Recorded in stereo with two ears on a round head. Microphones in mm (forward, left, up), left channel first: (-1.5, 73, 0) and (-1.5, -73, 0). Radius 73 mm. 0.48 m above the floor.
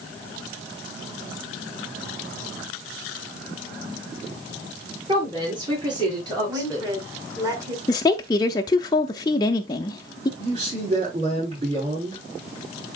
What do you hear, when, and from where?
5.1 s a woman speaking: 30° right (ahead or behind), 7 m; by 6.9 s 25° right (ahead or behind), 6.5 m
6.5 s a woman speaking: 20° right (ahead or behind), 4 m
7.9 s a woman speaking: 25° left (ahead or behind), 0.7 m
10.4 s a man speaking: 30° right (ahead or behind), 7 m